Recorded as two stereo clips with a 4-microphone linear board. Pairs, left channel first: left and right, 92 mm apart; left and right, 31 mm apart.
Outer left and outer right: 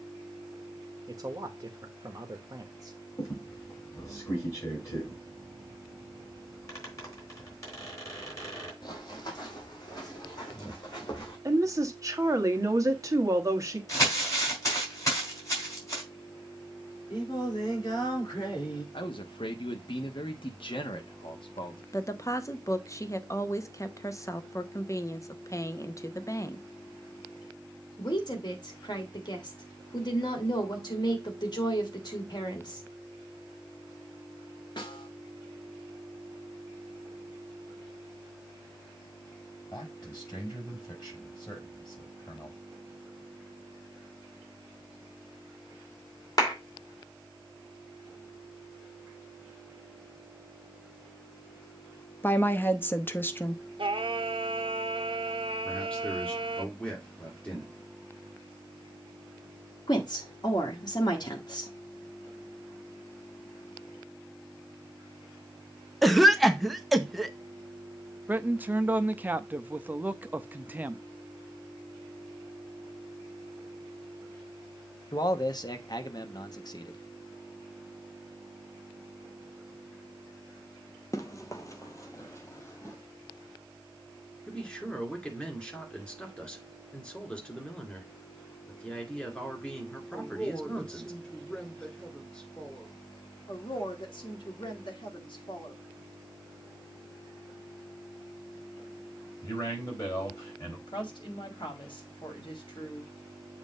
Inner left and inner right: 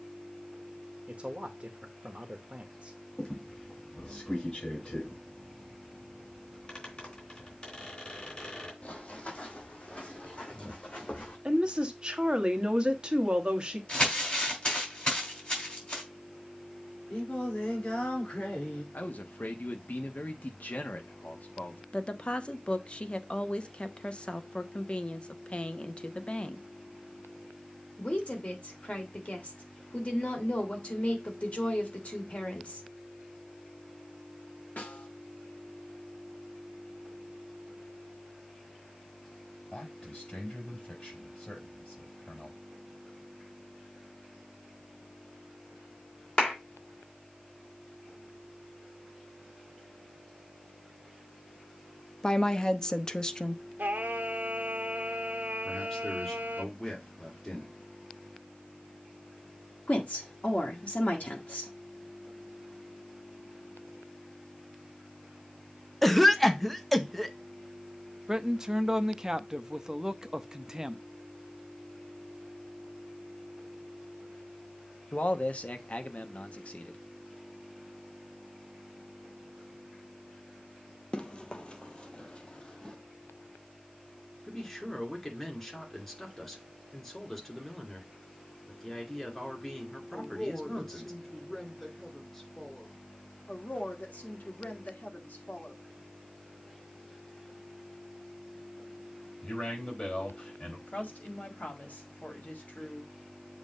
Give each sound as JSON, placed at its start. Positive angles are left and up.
{"t": 1.1, "sound": "a man speaking", "side_deg": -35, "distance_m": 0.9}
{"t": 3.2, "sound": "a squeak", "side_deg": 35, "distance_m": 3.0}
{"t": 8.8, "sound": "running footsteps", "side_deg": 50, "distance_m": 1.8}
{"t": 11.4, "sound": "a woman speaking", "side_deg": -35, "distance_m": 1.1}
{"t": 13.9, "sound": "crumpling", "side_deg": 35, "distance_m": 3.0}
{"t": 17.1, "sound": "singing", "side_deg": 45, "distance_m": 3.0}
{"t": 18.9, "sound": "a man speaking", "side_deg": 65, "distance_m": 0.8}
{"t": 21.9, "sound": "a woman speaking", "side_deg": 35, "distance_m": 0.7}
{"t": 28.0, "sound": "a woman speaking", "side_deg": 50, "distance_m": 2.0}
{"t": 34.8, "sound": "a snare drum", "side_deg": 55, "distance_m": 1.8}
{"t": 39.7, "sound": "a man speaking", "side_deg": 35, "distance_m": 5.5}
{"t": 46.4, "sound": "a clap", "side_deg": 40, "distance_m": 2.5}
{"t": 52.2, "sound": "a woman speaking", "side_deg": 20, "distance_m": 0.7}
{"t": 53.8, "sound": "singing", "side_deg": -70, "distance_m": 0.7}
{"t": 55.6, "sound": "a man speaking", "side_deg": 10, "distance_m": 2.5}
{"t": 59.9, "sound": "a woman speaking", "side_deg": 50, "distance_m": 1.1}
{"t": 66.0, "sound": "a cough", "side_deg": 0, "distance_m": 0.7}
{"t": 68.3, "sound": "a man speaking", "side_deg": -20, "distance_m": 0.5}
{"t": 75.1, "sound": "a man speaking", "side_deg": 45, "distance_m": 0.8}
{"t": 81.1, "sound": "running footsteps", "side_deg": 35, "distance_m": 0.9}
{"t": 84.5, "sound": "a man speaking", "side_deg": 10, "distance_m": 2.5}
{"t": 90.1, "sound": "a woman speaking", "side_deg": 10, "distance_m": 2.0}
{"t": 93.5, "sound": "a woman speaking", "side_deg": 55, "distance_m": 1.4}
{"t": 99.4, "sound": "a man speaking", "side_deg": 35, "distance_m": 3.5}
{"t": 100.9, "sound": "a woman speaking", "side_deg": 60, "distance_m": 2.0}